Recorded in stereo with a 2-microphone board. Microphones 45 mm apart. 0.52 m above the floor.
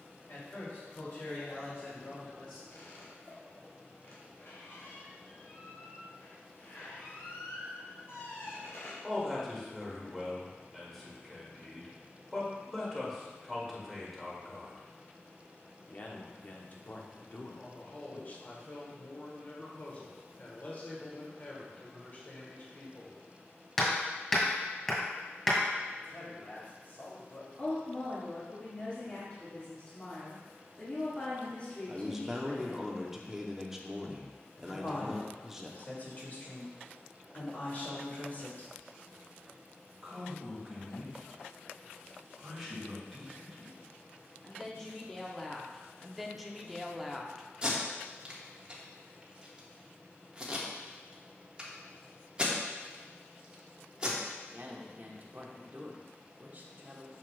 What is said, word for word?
At first, Pulcheria alexandropoulos all that is very well, answered Candide, but let us cultivate our garden. The animal began to bark at the door. On the whole, I felt more than ever puzzled, and less able than ever to understand these people. Old Mullendorf will be nosing after the business tomorrow, but you will find the mystery. I was bound in honor to pay the next morning, and I did not possess. Said Sir Tristram, and I shall address it. Come, Willoughby, I should like to hear you. And then Jimmy Dale laughed, and then Jimmy Dale laughed.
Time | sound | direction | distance
0.3 | a man speaking | 55° left (ahead or behind) | 1.9 m
2.7 | a squeak | 70° left (ahead or behind) | 1.6 m
9.0 | a man speaking | 5° left (ahead or behind) | 1.8 m
15.9 | a man speaking | 35° left (ahead or behind) | 0.8 m
17.6 | a man speaking | 40° left (ahead or behind) | 1.3 m
23.8 | hammering | 10° left (ahead or behind) | 2 m
26.0 | a man speaking | 50° left (ahead or behind) | 2 m
27.6 | a woman speaking | 30° left (ahead or behind) | 1.4 m
31.9 | a man speaking | 5° right (ahead or behind) | 0.7 m
34.7 | a woman speaking | 40° left (ahead or behind) | 1.9 m
40.0 | a man speaking | 5° right (ahead or behind) | 3 m
44.4 | a woman speaking | 5° left (ahead or behind) | 0.7 m
46.0 | a woman speaking | centre (ahead or behind) | 0.7 m
47.6 | tape being pulled | 20° right (ahead or behind) | 1.2 m
54.5 | a man speaking | 45° right (ahead or behind) | 1.0 m